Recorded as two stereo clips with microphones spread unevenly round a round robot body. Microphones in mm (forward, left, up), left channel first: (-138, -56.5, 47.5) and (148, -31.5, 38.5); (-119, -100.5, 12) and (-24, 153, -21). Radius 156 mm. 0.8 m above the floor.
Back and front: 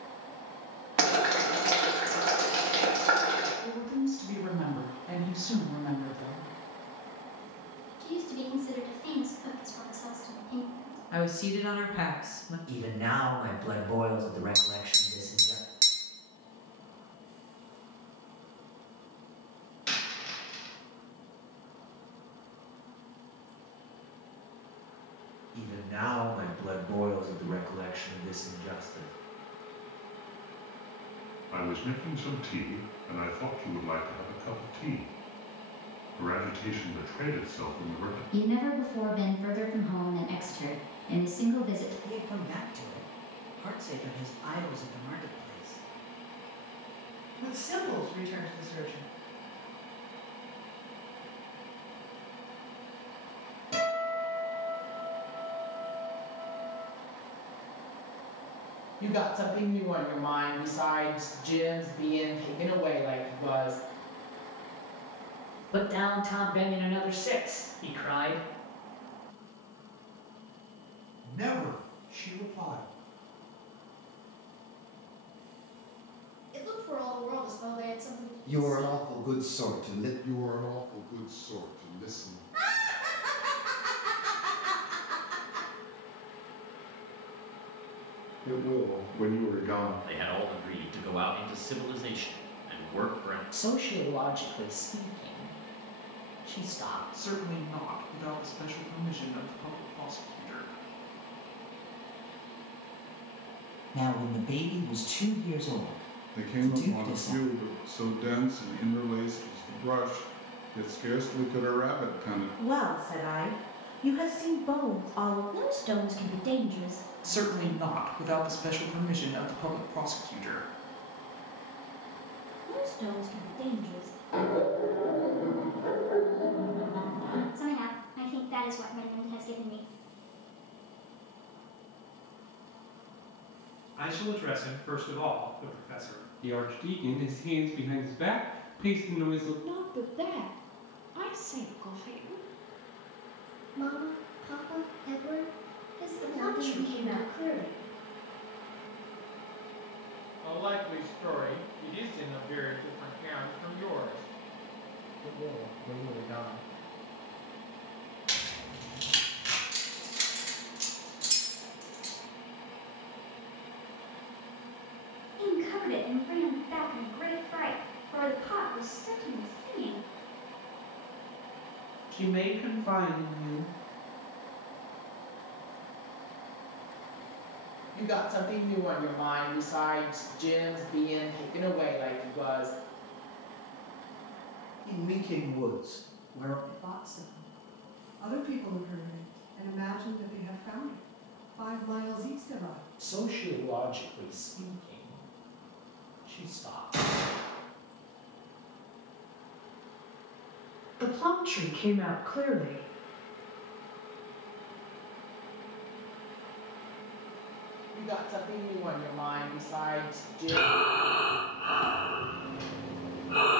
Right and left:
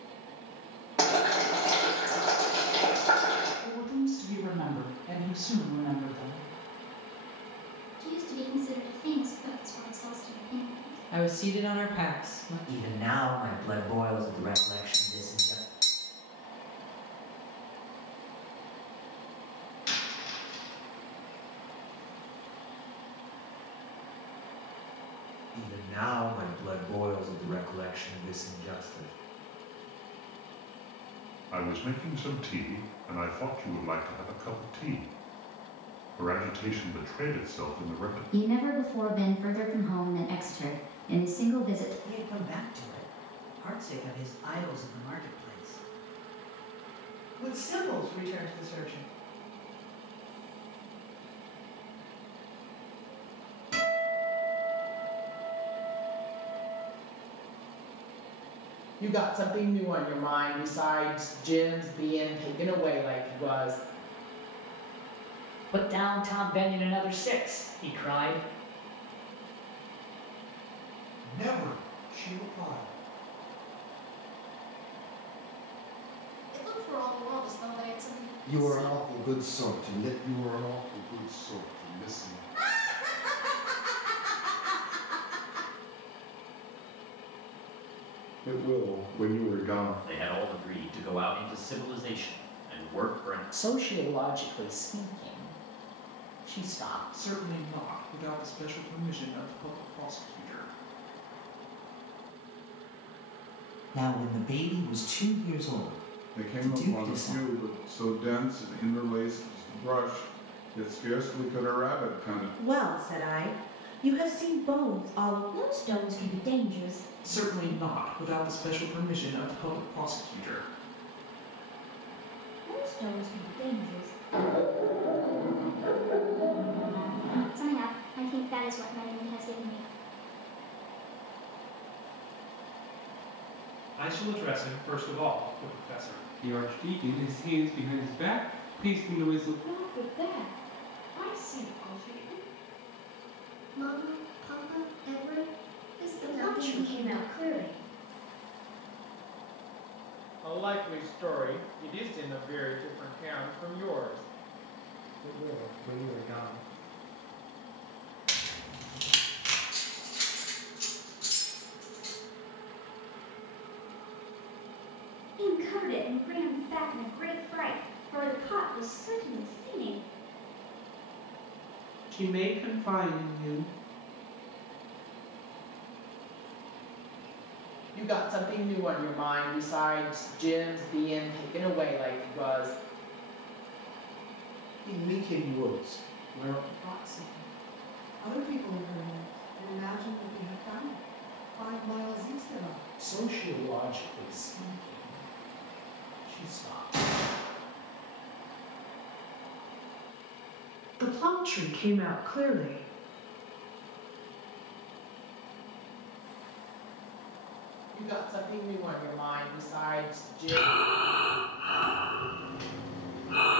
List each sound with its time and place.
1.0 s boiling: 5° right, 1.0 m
3.6 s a woman speaking: 35° left, 1.4 m
8.0 s a woman speaking: 170° right, 1.2 m
11.1 s a woman speaking: straight behind, 0.5 m
12.7 s a man speaking: 15° right, 1.2 m
14.6 s tapping: 35° right, 0.8 m
19.9 s a dropped coin: 90° right, 0.7 m
25.5 s a man speaking: 5° right, 1.5 m
31.5 s a man speaking: 155° left, 1.2 m
38.3 s a woman speaking: 165° left, 1.3 m
42.0 s a man speaking: 5° left, 1.3 m
47.4 s a woman speaking: 40° right, 1.4 m
53.7 s a guitar: 65° left, 0.8 m
59.0 s a woman speaking: 170° left, 0.9 m
65.7 s a man speaking: 170° right, 1.3 m
71.2 s a man speaking: 40° right, 1.4 m
76.5 s a woman speaking: 65° left, 0.6 m
78.5 s a man speaking: 115° right, 0.8 m
80.2 s a man speaking: 155° left, 1.1 m
82.5 s laughter: 10° left, 0.5 m
88.5 s a man speaking: 160° left, 0.8 m
90.0 s a man speaking: 10° right, 0.6 m
93.5 s a man speaking: 170° left, 0.7 m
97.1 s a woman speaking: 175° right, 0.7 m
103.9 s a man speaking: 105° right, 0.8 m
106.3 s a man speaking: 10° right, 0.5 m
112.6 s a woman speaking: 100° left, 0.5 m
115.5 s a woman speaking: 30° right, 0.8 m
117.2 s a woman speaking: 40° right, 0.8 m
122.7 s a woman speaking: 25° left, 0.8 m
124.3 s laughter: 160° right, 1.3 m
127.5 s a woman speaking: 145° left, 0.6 m
134.0 s a man speaking: 125° left, 1.6 m
136.4 s a man speaking: 125° left, 1.5 m
139.6 s a woman speaking: 40° right, 0.5 m
143.8 s a woman speaking: 75° left, 0.7 m
146.2 s a woman speaking: 110° left, 1.2 m
150.4 s a woman speaking: 155° left, 0.7 m
155.2 s a man speaking: 100° left, 0.6 m
158.3 s a crack: 60° left, 0.7 m
159.7 s keys jangling: 45° right, 1.2 m
165.4 s a woman speaking: 30° left, 1.4 m
172.1 s a woman speaking: 145° left, 1.1 m
177.9 s a woman speaking: 155° left, 0.9 m
184.8 s a man speaking: 115° left, 0.9 m
186.7 s a woman speaking: 10° left, 1.6 m
193.0 s a man speaking: 80° left, 1.0 m
196.9 s a gunshot: 40° left, 1.1 m
201.0 s a woman speaking: 90° left, 0.9 m
207.9 s a woman speaking: 60° right, 0.8 m
210.5 s breathing: 100° right, 0.7 m